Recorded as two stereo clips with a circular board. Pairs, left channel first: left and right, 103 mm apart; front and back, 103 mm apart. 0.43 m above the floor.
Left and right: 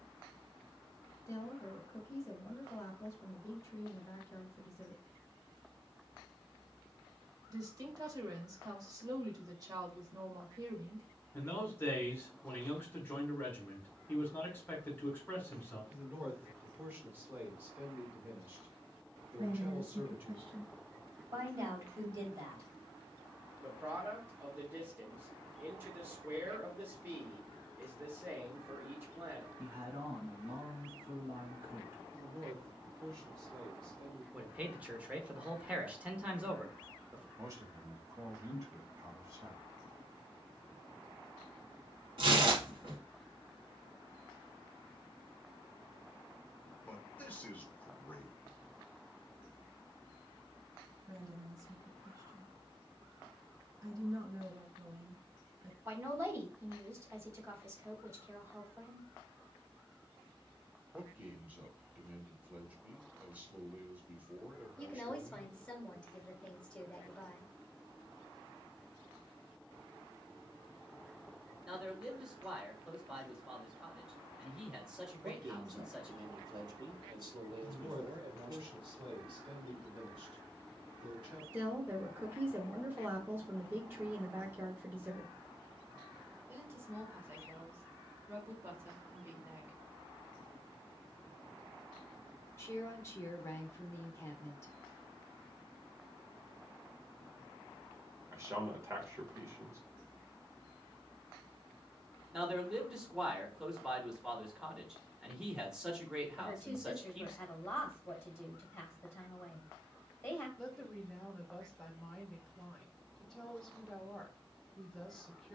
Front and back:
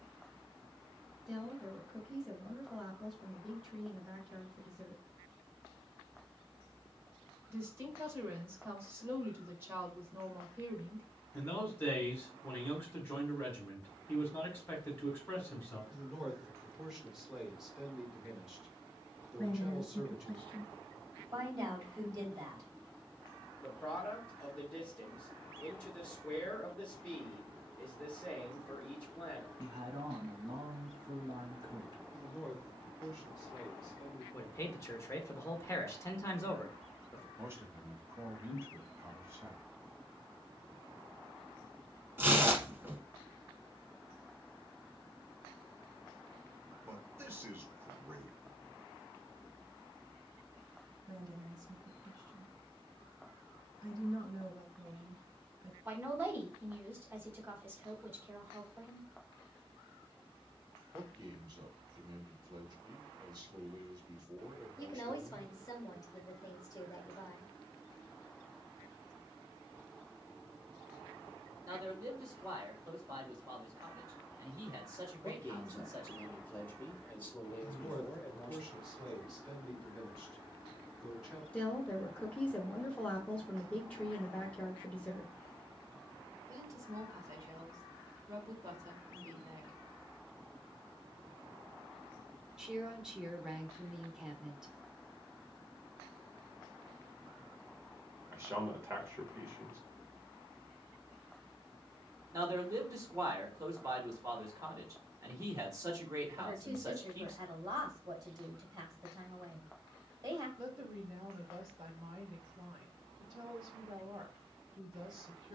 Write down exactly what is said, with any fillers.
Dylan wrote cookies and wonderful apples from the big tree in the backyard for dessert. Distinct utterance comes slowly to the child with normal hearing. In those days, when a youngster joined a regiment, he was not expected to express himself. In the North, the proportion of slaves steadily diminished. There were chattel servitude. Find out who did that. The product of the distance into the square of the speed is the same for each planet. He had on a long, full-line coat. In the North, the proportion of slaves steadily would pay the church rate for the whole parish ten times over. Most of them crawled into it out of sight. But this is great. Brandon asked me a question. I do not know that poem. Quite an old lady, he mused as he took off his coat, which Carol held for him. What game's up? Demanded Fledgley, as slowly as before. You can always find someone to give the things to that you buy. Now there lived a squire close by to his father's cottage, and he had such a great house and such a Fledgley, as slowly as before, and the portion of slaves steadily diminished. Still, there were cookies and wonderful apples from the big tree in the backyard for dessert. Then into small pâté shells, rubbed with butter and beaten egg. Cheer on cheer rang from the encampment. I shall not tax your patience. Now there lived a squire close by to his father's cottage, and he had such a great house and such keeps. Her two sisters were at a loss what to do to pass the time away. They have. Let the renown of us thy mind incline, to tell us who thou art, who thus secure.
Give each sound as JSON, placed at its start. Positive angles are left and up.
{"t": 1.3, "sound": "a woman speaking", "azimuth_deg": 100, "distance_m": 1.4}
{"t": 7.5, "sound": "a woman speaking", "azimuth_deg": -120, "distance_m": 1.5}
{"t": 11.3, "sound": "a man speaking", "azimuth_deg": 40, "distance_m": 1.6}
{"t": 15.9, "sound": "a man speaking", "azimuth_deg": -105, "distance_m": 1.2}
{"t": 19.4, "sound": "a woman speaking", "azimuth_deg": -75, "distance_m": 2.5}
{"t": 21.3, "sound": "a woman speaking", "azimuth_deg": -130, "distance_m": 2.0}
{"t": 23.6, "sound": "a man speaking", "azimuth_deg": -60, "distance_m": 1.0}
{"t": 29.6, "sound": "a man speaking", "azimuth_deg": -140, "distance_m": 1.8}
{"t": 32.1, "sound": "a man speaking", "azimuth_deg": -75, "distance_m": 1.3}
{"t": 34.3, "sound": "a man speaking", "azimuth_deg": -25, "distance_m": 0.8}
{"t": 37.4, "sound": "a man speaking", "azimuth_deg": -130, "distance_m": 1.4}
{"t": 42.2, "sound": "tearing paper", "azimuth_deg": -115, "distance_m": 1.2}
{"t": 46.9, "sound": "a man speaking", "azimuth_deg": 145, "distance_m": 0.9}
{"t": 51.1, "sound": "a woman speaking", "azimuth_deg": -135, "distance_m": 2.5}
{"t": 55.9, "sound": "a woman speaking", "azimuth_deg": -130, "distance_m": 1.6}
{"t": 60.9, "sound": "a man speaking", "azimuth_deg": -160, "distance_m": 1.4}
{"t": 64.8, "sound": "a woman speaking", "azimuth_deg": 20, "distance_m": 1.3}
{"t": 71.7, "sound": "a man speaking", "azimuth_deg": -170, "distance_m": 1.7}
{"t": 75.2, "sound": "a man speaking", "azimuth_deg": -70, "distance_m": 1.3}
{"t": 77.6, "sound": "a man speaking", "azimuth_deg": -90, "distance_m": 1.9}
{"t": 81.5, "sound": "a woman speaking", "azimuth_deg": -60, "distance_m": 0.8}
{"t": 86.5, "sound": "a woman speaking", "azimuth_deg": -145, "distance_m": 1.2}
{"t": 92.6, "sound": "a woman speaking", "azimuth_deg": 105, "distance_m": 0.9}
{"t": 98.3, "sound": "a man speaking", "azimuth_deg": -135, "distance_m": 1.2}
{"t": 102.3, "sound": "a man speaking", "azimuth_deg": -170, "distance_m": 1.3}
{"t": 106.4, "sound": "a woman speaking", "azimuth_deg": 145, "distance_m": 1.5}
{"t": 110.6, "sound": "a woman speaking", "azimuth_deg": 180, "distance_m": 0.9}